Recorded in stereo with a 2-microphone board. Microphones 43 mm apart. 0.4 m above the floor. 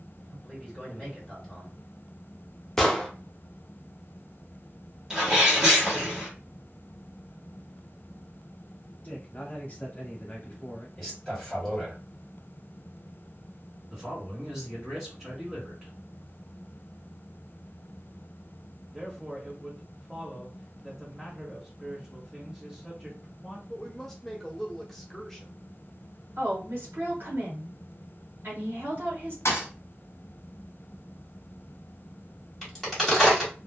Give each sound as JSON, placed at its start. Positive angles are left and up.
{"t": 0.2, "sound": "a man speaking", "side_deg": 5, "distance_m": 1.6}
{"t": 2.8, "sound": "an explosion", "side_deg": 10, "distance_m": 0.7}
{"t": 5.1, "sound": "a sneeze", "side_deg": -15, "distance_m": 1.5}
{"t": 9.0, "sound": "a man speaking", "side_deg": 30, "distance_m": 0.9}
{"t": 11.0, "sound": "a man speaking", "side_deg": 10, "distance_m": 1.7}
{"t": 13.9, "sound": "a man speaking", "side_deg": -10, "distance_m": 2.0}
{"t": 18.9, "sound": "a man speaking", "side_deg": -15, "distance_m": 1.2}
{"t": 23.7, "sound": "a woman speaking", "side_deg": 5, "distance_m": 0.8}
{"t": 26.4, "sound": "a woman speaking", "side_deg": -50, "distance_m": 1.6}
{"t": 29.4, "sound": "a thud", "side_deg": 75, "distance_m": 0.7}
{"t": 32.6, "sound": "a crack", "side_deg": 5, "distance_m": 1.8}